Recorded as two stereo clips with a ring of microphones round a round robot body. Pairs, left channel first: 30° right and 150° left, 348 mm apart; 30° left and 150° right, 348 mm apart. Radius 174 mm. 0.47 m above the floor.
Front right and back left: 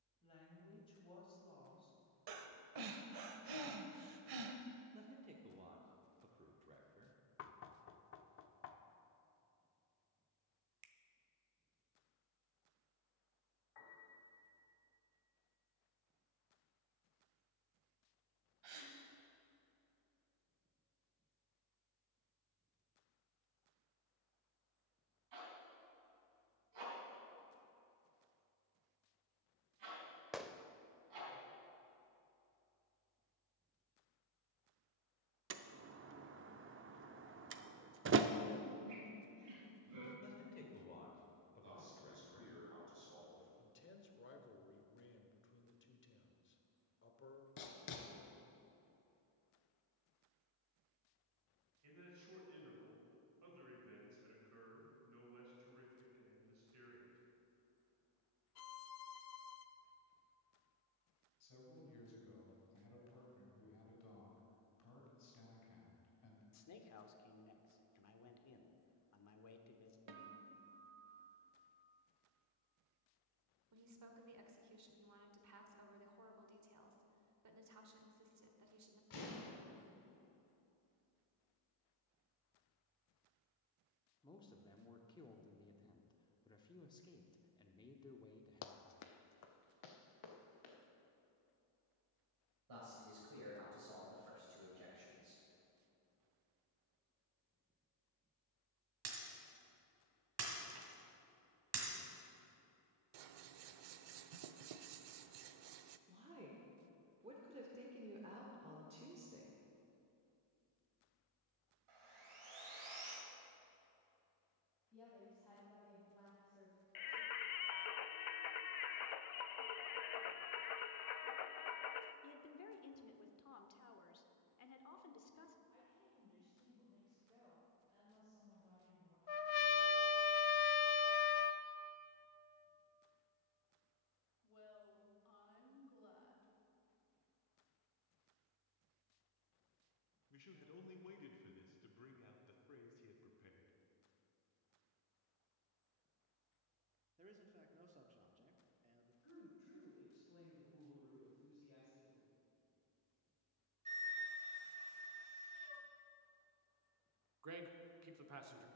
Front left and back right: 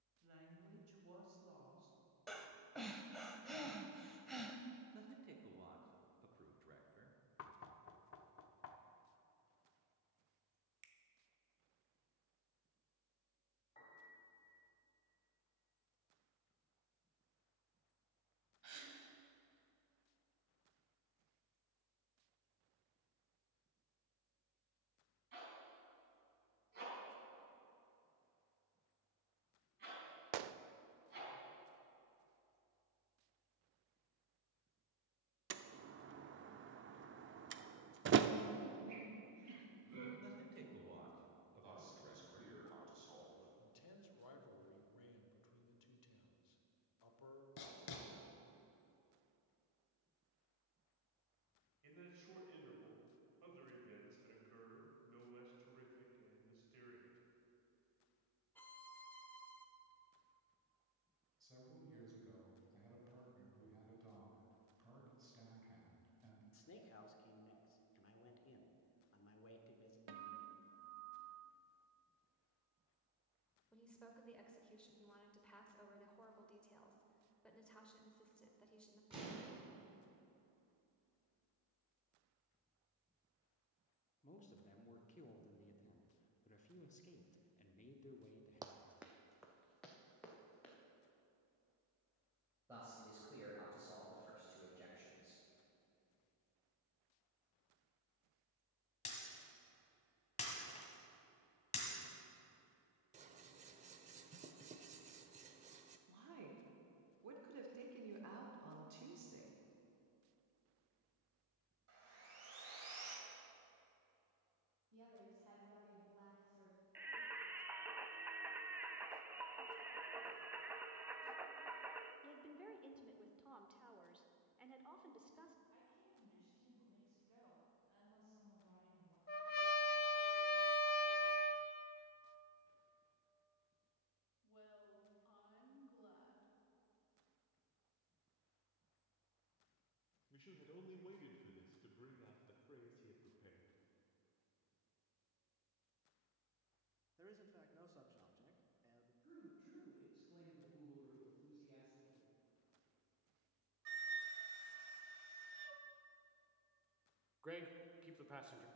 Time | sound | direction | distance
0.2 | a woman speaking | 105° right | 2.5 m
2.3 | breathing | 120° left | 0.9 m
4.9 | a man speaking | 165° right | 1.0 m
7.4 | knocking | 5° left | 0.6 m
10.8 | a finger snap | 155° left | 0.8 m
13.8 | a piano | 45° right | 2.5 m
18.6 | a gasp | 165° left | 2 m
25.3 | a zipper | 145° left | 3.5 m
30.3 | a gunshot | 120° right | 0.5 m
35.5 | a door slam | straight behind | 0.5 m
38.8 | a squeak | 165° left | 3.5 m
40.2 | a man speaking | 90° right | 1.9 m
41.6 | a man speaking | 155° right | 3.5 m
43.6 | a man speaking | 25° left | 1.2 m
47.6 | writing | 5° left | 1.5 m
51.8 | a man speaking | 170° right | 3 m
58.5 | a violin | 55° right | 0.8 m
61.4 | a man speaking | 70° right | 3.5 m
66.5 | a man speaking | 10° right | 1.1 m
70.1 | a guitar | 175° right | 0.9 m
73.7 | a woman speaking | 115° left | 1.4 m
79.1 | an explosion | 75° right | 4 m
84.2 | a man speaking | 25° left | 0.8 m
88.6 | running footsteps | 75° right | 0.7 m
92.7 | a man speaking | 130° left | 2.5 m
99.0 | breaking glass | 100° left | 1.7 m
103.1 | scissors | 140° left | 0.6 m
106.1 | a woman speaking | 145° right | 1.1 m
111.9 | sawing | 160° left | 2.5 m
114.9 | a woman speaking | 115° right | 2.5 m
117.0 | singing | 65° right | 0.5 m
122.2 | a woman speaking | 65° right | 1.0 m
125.7 | a woman speaking | 135° right | 2.5 m
129.3 | a trumpet | 35° right | 0.7 m
134.4 | a woman speaking | straight ahead | 2.5 m
140.3 | a man speaking | 40° right | 1.0 m
147.2 | a man speaking | 145° left | 0.9 m
149.2 | a woman speaking | 80° right | 2.5 m
153.8 | a flute | 140° right | 1.0 m
157.4 | a man speaking | 125° left | 1.0 m